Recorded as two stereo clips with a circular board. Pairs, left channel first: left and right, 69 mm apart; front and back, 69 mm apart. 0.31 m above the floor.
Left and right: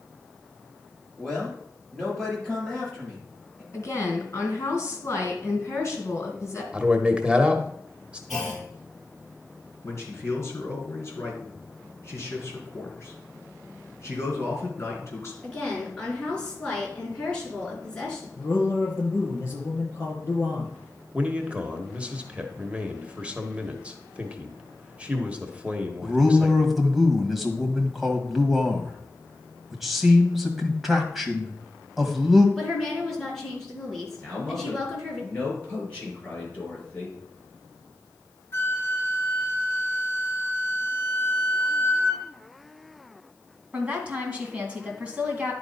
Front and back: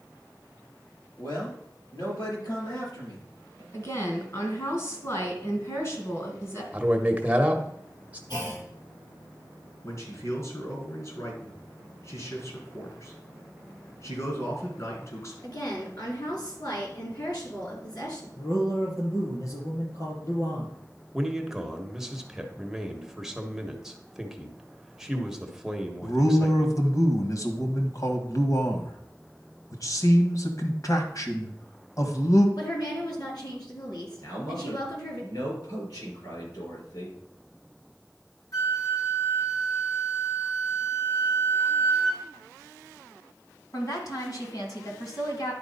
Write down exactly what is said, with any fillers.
Well, nobody come after me. Again, on how slight and perishable a possession. How do I make that out? When she feels her ovaries ripen, she shifts her quarters. She goes off at night to explore. Again, on how slight and perishable a possession. Ruler of the moon is a woman called Luan. When he had gone, Missus Pitt remained for some minutes, thinking. She was aflame with excitement. Ruler of the moon is a woman called Luar, which seems a contraction of Lu. But her manner was not changed in the least, now, and she welcomed her. No poaching, cried Dorothy. From that time, she fancied that Priscilla Gapp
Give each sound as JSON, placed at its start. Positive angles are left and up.
{"t": 1.2, "sound": "a man speaking", "azimuth_deg": 10, "distance_m": 5.0}
{"t": 3.7, "sound": "a woman speaking", "azimuth_deg": 40, "distance_m": 3.0}
{"t": 6.7, "sound": "a man speaking", "azimuth_deg": -145, "distance_m": 0.9}
{"t": 8.3, "sound": "a clunk", "azimuth_deg": 5, "distance_m": 5.5}
{"t": 9.8, "sound": "a man speaking", "azimuth_deg": 40, "distance_m": 3.5}
{"t": 15.4, "sound": "a woman speaking", "azimuth_deg": 15, "distance_m": 3.5}
{"t": 18.4, "sound": "a man speaking", "azimuth_deg": 40, "distance_m": 5.5}
{"t": 21.1, "sound": "a man speaking", "azimuth_deg": -110, "distance_m": 1.0}
{"t": 26.0, "sound": "a man speaking", "azimuth_deg": -5, "distance_m": 1.5}
{"t": 32.6, "sound": "a woman speaking", "azimuth_deg": 5, "distance_m": 4.0}
{"t": 34.2, "sound": "a man speaking", "azimuth_deg": 20, "distance_m": 4.5}
{"t": 38.5, "sound": "a flute", "azimuth_deg": 40, "distance_m": 1.3}
{"t": 43.7, "sound": "a woman speaking", "azimuth_deg": -20, "distance_m": 2.0}